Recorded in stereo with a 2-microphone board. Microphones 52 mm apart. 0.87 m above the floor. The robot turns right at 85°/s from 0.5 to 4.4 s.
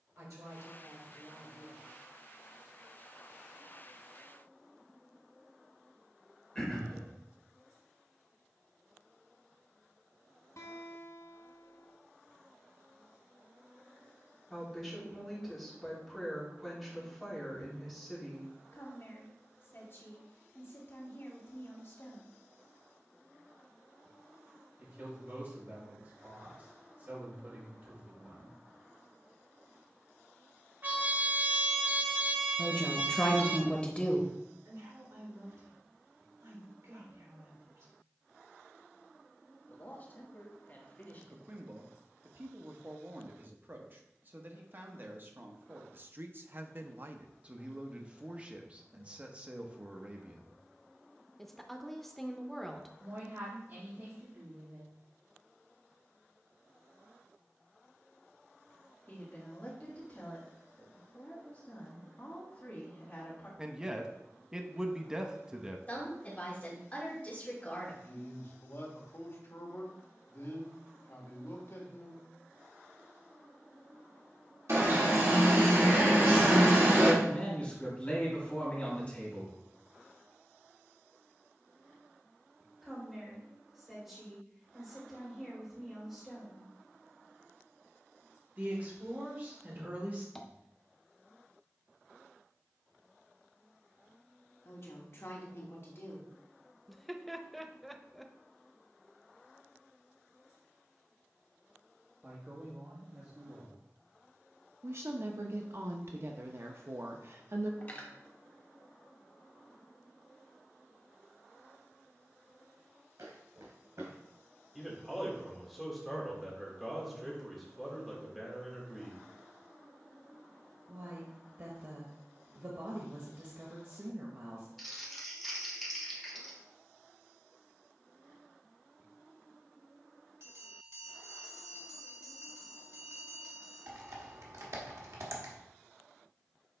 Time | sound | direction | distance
0.2 | a woman speaking | 75° right | 3 m
6.5 | throat clearing | 15° left (ahead or behind) | 1.4 m
10.6 | a guitar | 70° left (ahead or behind) | 1.6 m
14.5 | a woman speaking | centre (ahead or behind) | 2.5 m
18.7 | a woman speaking | 55° left (ahead or behind) | 1.8 m
24.8 | a man speaking | 35° right (ahead or behind) | 3 m
30.8 | a trumpet | 40° right (ahead or behind) | 1.2 m
32.6 | a woman speaking | 25° left (ahead or behind) | 0.8 m
34.6 | a woman speaking | 70° right (ahead or behind) | 3 m
39.7 | a man speaking | 40° left (ahead or behind) | 1.4 m
41.2 | a man speaking | 35° right (ahead or behind) | 0.9 m
45.9 | a man speaking | 40° right (ahead or behind) | 0.6 m
47.4 | a man speaking | 20° right (ahead or behind) | 0.9 m
51.4 | a woman speaking | 5° left (ahead or behind) | 0.6 m
53.0 | a woman speaking | 60° right (ahead or behind) | 1.9 m
59.1 | a woman speaking | 30° left (ahead or behind) | 1.9 m
63.6 | a man speaking | 15° right (ahead or behind) | 0.7 m
65.9 | a woman speaking | 30° left (ahead or behind) | 2 m
68.0 | a man speaking | 60° left (ahead or behind) | 1.7 m
74.7 | an alarm | 55° right (ahead or behind) | 1.8 m
77.2 | a man speaking | 30° left (ahead or behind) | 3.5 m
82.8 | a woman speaking | 5° right (ahead or behind) | 3.5 m
88.6 | a woman speaking | 35° right (ahead or behind) | 2 m
90.3 | tapping | 15° left (ahead or behind) | 0.7 m
94.7 | a woman speaking | 55° left (ahead or behind) | 1.2 m
96.9 | laughter | centre (ahead or behind) | 0.5 m
102.2 | a man speaking | 30° right (ahead or behind) | 1.3 m
104.8 | a woman speaking | 50° right (ahead or behind) | 0.6 m
107.8 | cutlery clinking | 30° left (ahead or behind) | 1.2 m
113.2 | footsteps | 70° right (ahead or behind) | 2.5 m
114.8 | a man speaking | centre (ahead or behind) | 2 m
120.9 | a woman speaking | 40° right (ahead or behind) | 1.0 m
124.8 | crumpling | 5° left (ahead or behind) | 1.6 m
130.4 | a bell | 55° right (ahead or behind) | 1.7 m
133.9 | typing on a keyboard | 65° right (ahead or behind) | 1.2 m